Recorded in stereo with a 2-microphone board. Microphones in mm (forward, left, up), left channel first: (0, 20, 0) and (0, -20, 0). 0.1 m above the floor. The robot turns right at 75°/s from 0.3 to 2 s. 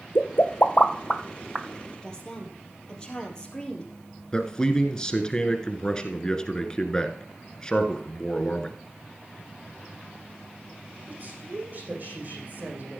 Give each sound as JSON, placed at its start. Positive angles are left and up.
{"t": 0.1, "sound": "a pop", "side_deg": 65, "distance_m": 1.2}
{"t": 2.0, "sound": "a woman speaking", "side_deg": 20, "distance_m": 2.5}
{"t": 4.3, "sound": "a man speaking", "side_deg": 15, "distance_m": 1.1}
{"t": 11.1, "sound": "a woman speaking", "side_deg": -50, "distance_m": 5.5}